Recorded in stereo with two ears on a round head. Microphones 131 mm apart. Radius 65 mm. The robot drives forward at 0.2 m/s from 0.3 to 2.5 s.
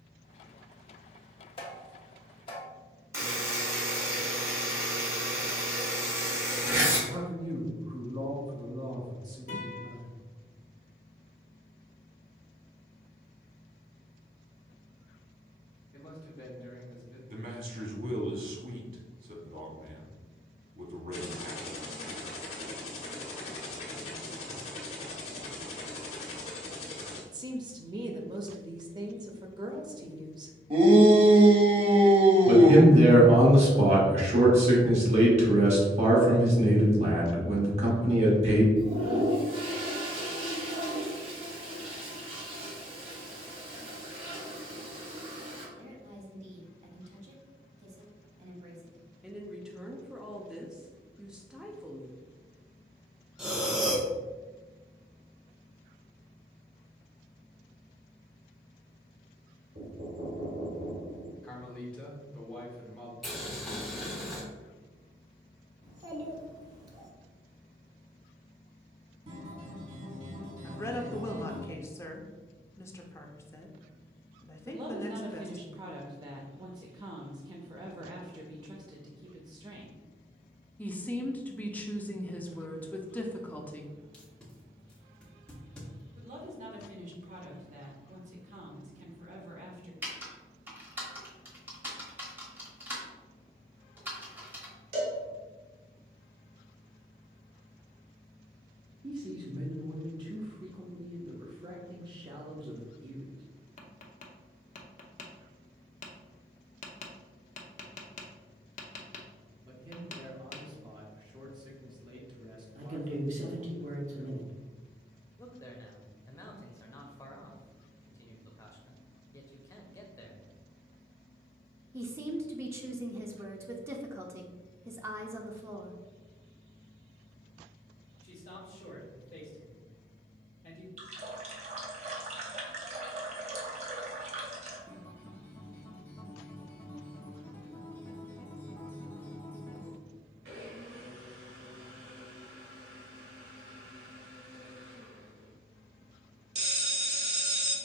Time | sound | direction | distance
1.6 | tapping | 40° left (ahead or behind) | 1.0 m
3.1 | a buzzer | 20° right (ahead or behind) | 1.3 m
7.1 | a man speaking | 30° right (ahead or behind) | 1.1 m
9.5 | a guitar | 55° left (ahead or behind) | 1.4 m
15.9 | a man speaking | 40° left (ahead or behind) | 0.9 m
17.3 | a man speaking | 60° right (ahead or behind) | 1.4 m
21.1 | typing on a keyboard | 45° left (ahead or behind) | 1.3 m
27.2 | a woman speaking | 30° right (ahead or behind) | 0.6 m
30.7 | a shout | 35° right (ahead or behind) | 0.8 m
32.5 | a man speaking | 50° right (ahead or behind) | 1.6 m
38.8 | a toilet flushing | 40° right (ahead or behind) | 1.3 m
45.8 | a woman speaking | 45° right (ahead or behind) | 1.0 m
49.2 | a woman speaking | 5° right (ahead or behind) | 0.5 m
53.4 | breathing | 5° right (ahead or behind) | 1.0 m
59.8 | knocking | 65° right (ahead or behind) | 2.0 m
61.4 | a man speaking | 5° left (ahead or behind) | 1.1 m
63.2 | boiling | centre (ahead or behind) | 1.3 m
65.8 | a child speaking | 25° right (ahead or behind) | 1.1 m
69.3 | a guitar | 45° right (ahead or behind) | 1.1 m
70.6 | a woman speaking | 20° left (ahead or behind) | 0.5 m
74.7 | a woman speaking | 30° right (ahead or behind) | 0.6 m
80.8 | a woman speaking | 10° left (ahead or behind) | 0.6 m
84.1 | tape being pulled | 5° left (ahead or behind) | 1.4 m
86.2 | a woman speaking | 55° right (ahead or behind) | 1.2 m
90.0 | typing on a keyboard | 15° right (ahead or behind) | 1.2 m
94.9 | a cowbell | 70° right (ahead or behind) | 1.4 m
99.0 | a man speaking | 30° right (ahead or behind) | 0.8 m
103.8 | tapping | 55° left (ahead or behind) | 0.7 m
109.7 | a man speaking | 30° right (ahead or behind) | 1.2 m
112.8 | a man speaking | 50° right (ahead or behind) | 0.8 m
115.4 | a man speaking | 20° left (ahead or behind) | 0.7 m
121.9 | a woman speaking | 20° right (ahead or behind) | 0.6 m
128.2 | a man speaking | 50° left (ahead or behind) | 1.0 m
131.0 | a running tap | 50° right (ahead or behind) | 0.9 m
134.9 | a guitar | 15° left (ahead or behind) | 0.6 m
140.4 | a blender | 85° right | 1.6 m
146.6 | a bell | 50° right (ahead or behind) | 1.5 m